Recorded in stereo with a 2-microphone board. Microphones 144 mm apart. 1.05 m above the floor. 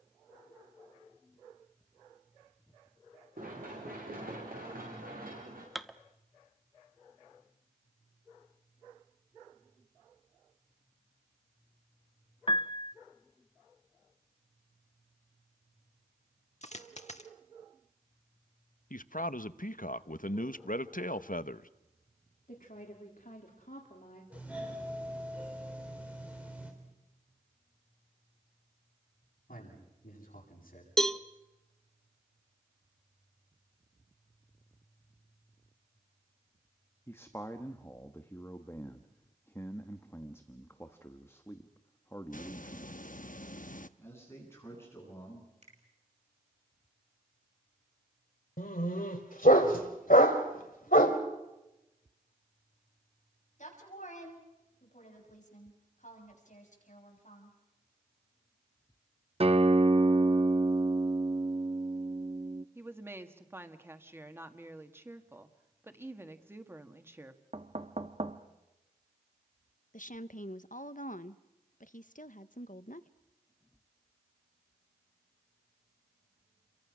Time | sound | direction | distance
3.4 | running footsteps | 75° right (ahead or behind) | 7 m
5.8 | dishes clattering | centre (ahead or behind) | 0.8 m
12.5 | a piano | 35° left (ahead or behind) | 0.7 m
16.6 | a dropped coin | 55° left (ahead or behind) | 1.1 m
18.9 | a man speaking | 70° left (ahead or behind) | 0.8 m
22.5 | a woman speaking | 70° left (ahead or behind) | 2.5 m
24.3 | a doorbell | 10° right (ahead or behind) | 4.5 m
29.5 | a man speaking | 70° left (ahead or behind) | 8.5 m
31.0 | a cowbell | 5° left (ahead or behind) | 0.7 m
37.1 | a man speaking | 15° left (ahead or behind) | 1.2 m
42.3 | a hiss | 65° left (ahead or behind) | 0.8 m
44.0 | a man speaking | 15° left (ahead or behind) | 9.5 m
45.6 | a finger snap | 50° right (ahead or behind) | 5 m
48.6 | a dog barking | 75° left (ahead or behind) | 2.5 m
53.6 | a woman speaking | 55° left (ahead or behind) | 6.5 m
59.4 | a guitar | 45° right (ahead or behind) | 0.9 m
62.8 | a woman speaking | 15° right (ahead or behind) | 1.6 m
67.5 | knocking | 50° right (ahead or behind) | 1.0 m
69.9 | a woman speaking | 65° left (ahead or behind) | 0.9 m